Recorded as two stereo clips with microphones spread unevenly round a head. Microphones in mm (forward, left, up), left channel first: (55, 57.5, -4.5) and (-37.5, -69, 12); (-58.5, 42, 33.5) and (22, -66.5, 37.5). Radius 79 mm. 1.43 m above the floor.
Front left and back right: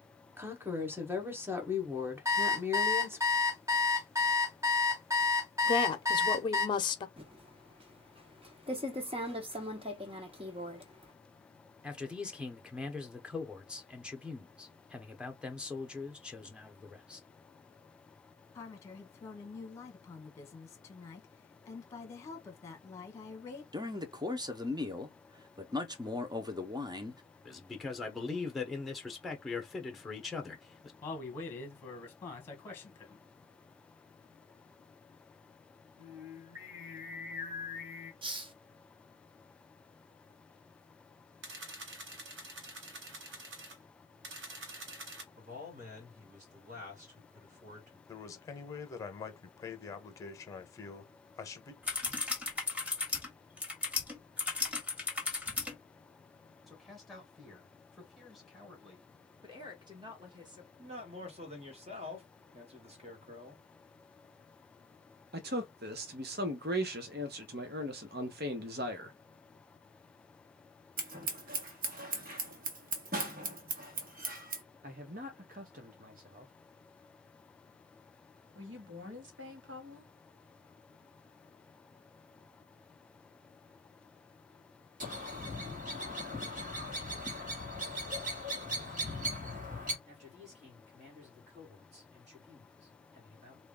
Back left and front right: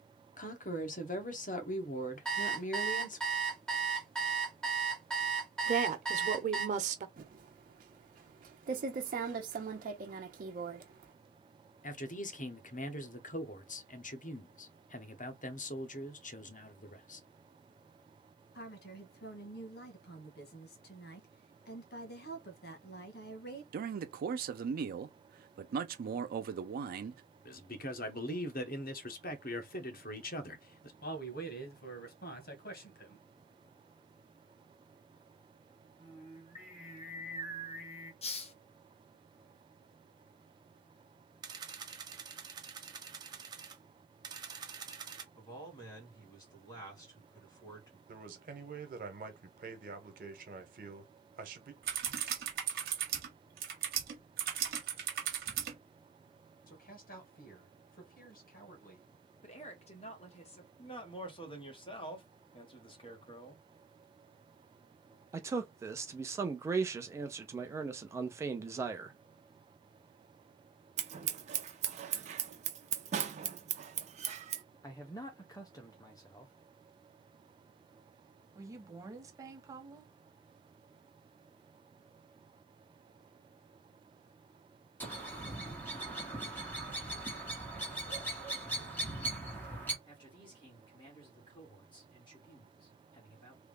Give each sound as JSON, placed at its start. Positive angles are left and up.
{"t": 0.4, "sound": "a woman speaking", "azimuth_deg": 155, "distance_m": 1.0}
{"t": 2.2, "sound": "an alarm clock", "azimuth_deg": -155, "distance_m": 0.8}
{"t": 5.7, "sound": "a woman speaking", "azimuth_deg": -10, "distance_m": 0.8}
{"t": 7.2, "sound": "typing on a keyboard", "azimuth_deg": -75, "distance_m": 0.9}
{"t": 11.8, "sound": "a man speaking", "azimuth_deg": 145, "distance_m": 0.8}
{"t": 18.6, "sound": "a woman speaking", "azimuth_deg": 130, "distance_m": 1.3}
{"t": 23.7, "sound": "a man speaking", "azimuth_deg": -60, "distance_m": 0.8}
{"t": 27.4, "sound": "a man speaking", "azimuth_deg": 145, "distance_m": 0.8}
{"t": 31.0, "sound": "a man speaking", "azimuth_deg": 130, "distance_m": 1.3}
{"t": 36.0, "sound": "singing", "azimuth_deg": 165, "distance_m": 2.5}
{"t": 38.2, "sound": "a hiss", "azimuth_deg": 175, "distance_m": 0.6}
{"t": 41.4, "sound": "a camera shutter", "azimuth_deg": -115, "distance_m": 1.1}
{"t": 45.4, "sound": "a man speaking", "azimuth_deg": -175, "distance_m": 2.5}
{"t": 48.1, "sound": "a man speaking", "azimuth_deg": -20, "distance_m": 1.0}
{"t": 51.8, "sound": "typing on a keyboard", "azimuth_deg": -50, "distance_m": 1.1}
{"t": 56.7, "sound": "a man speaking", "azimuth_deg": 145, "distance_m": 1.9}
{"t": 59.4, "sound": "a woman speaking", "azimuth_deg": 170, "distance_m": 1.5}
{"t": 60.8, "sound": "a man speaking", "azimuth_deg": 180, "distance_m": 1.5}
{"t": 65.3, "sound": "a man speaking", "azimuth_deg": -120, "distance_m": 0.6}
{"t": 71.0, "sound": "scissors", "azimuth_deg": -90, "distance_m": 0.9}
{"t": 74.8, "sound": "a man speaking", "azimuth_deg": -170, "distance_m": 0.6}
{"t": 78.5, "sound": "a woman speaking", "azimuth_deg": -120, "distance_m": 1.5}
{"t": 85.0, "sound": "a bird", "azimuth_deg": -160, "distance_m": 1.4}
{"t": 90.1, "sound": "a man speaking", "azimuth_deg": -175, "distance_m": 1.8}